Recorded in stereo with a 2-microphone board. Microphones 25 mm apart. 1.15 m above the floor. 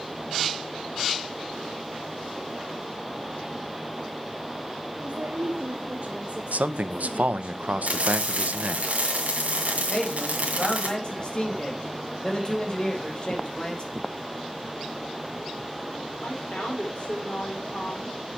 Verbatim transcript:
Something was falling across the back of his neck. Hey, the brown lights in the steam gauge. Then the two engineers were exchanging glances. I found it, said Molly Tom.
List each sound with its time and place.
5.0 s a woman speaking: 80° right, 1.2 m
6.5 s a man speaking: 75° right (ahead or behind), 0.6 m
7.9 s frying: 65° right (ahead or behind), 2.0 m
9.9 s a man speaking: 40° left (ahead or behind), 2 m
16.2 s a woman speaking: 50° left (ahead or behind), 3.5 m